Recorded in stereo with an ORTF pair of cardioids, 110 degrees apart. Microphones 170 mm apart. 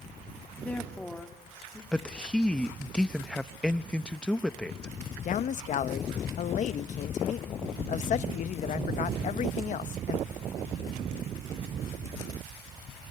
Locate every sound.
0.6 s a woman speaking: 10° left, 2.5 m; by 1.8 s 5° left, 3 m
1.9 s a man speaking: 5° left, 0.9 m
5.2 s a man speaking: 50° left, 1.0 m